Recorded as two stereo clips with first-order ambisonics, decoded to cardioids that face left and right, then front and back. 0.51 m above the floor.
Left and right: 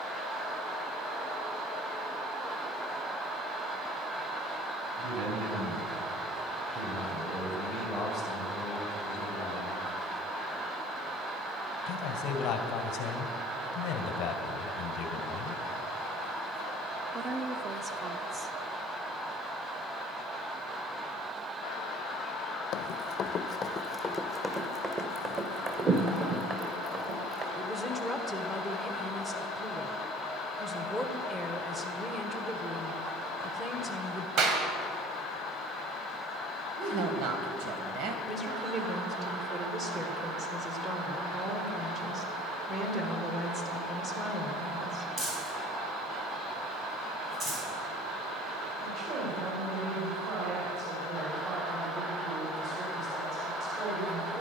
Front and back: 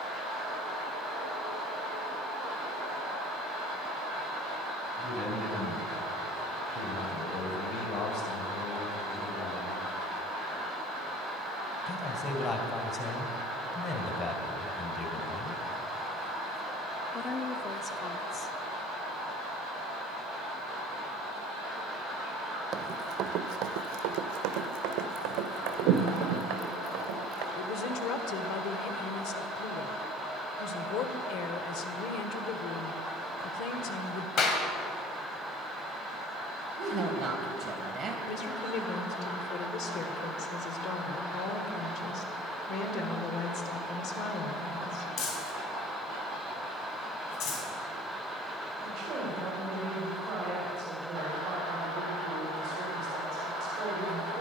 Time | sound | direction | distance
5.0 | a man speaking | 80° right | 4.5 m
11.9 | a man speaking | 60° left | 2.5 m
17.1 | a woman speaking | 30° right | 0.7 m
22.7 | running footsteps | 125° left | 1.0 m
27.6 | a woman speaking | 5° right | 1.5 m
34.4 | a clap | 50° right | 2.5 m
36.8 | a woman speaking | 110° right | 2.5 m
38.3 | a woman speaking | 25° right | 2 m
45.2 | crumpling | 30° right | 4.5 m
48.8 | a woman speaking | 145° right | 3 m